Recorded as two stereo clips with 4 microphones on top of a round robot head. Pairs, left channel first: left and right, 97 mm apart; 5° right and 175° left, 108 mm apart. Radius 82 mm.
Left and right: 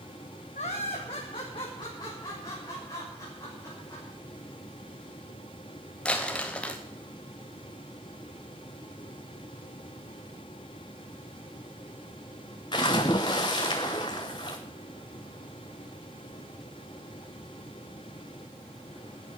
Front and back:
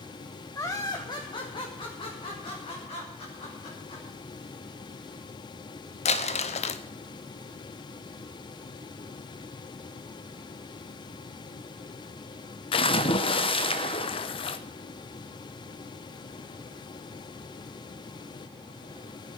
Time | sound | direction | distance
0.6 | laughter | 60° left | 0.9 m
6.0 | crumpling | 10° left | 0.8 m
12.7 | a splash | 30° left | 0.8 m